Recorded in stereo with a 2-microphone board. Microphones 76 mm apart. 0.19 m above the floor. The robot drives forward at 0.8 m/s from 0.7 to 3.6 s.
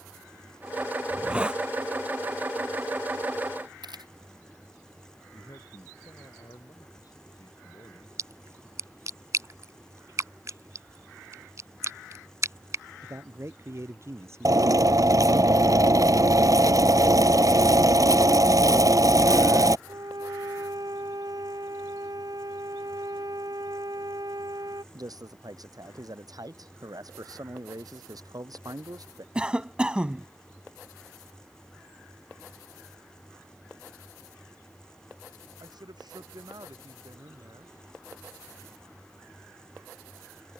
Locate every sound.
1.1 s a hiss: 10° right (ahead or behind)
3.8 s a camera shutter: 75° right (ahead or behind)
5.3 s a man speaking: 60° left (ahead or behind)
8.2 s a splash: 45° right (ahead or behind)
13.0 s a man speaking: 40° right (ahead or behind)
14.4 s a drill: 55° right (ahead or behind)
19.9 s a violin: 55° right (ahead or behind)
24.9 s a man speaking: 55° right (ahead or behind)
29.4 s a cough: 15° right (ahead or behind)
35.6 s a man speaking: 70° right (ahead or behind)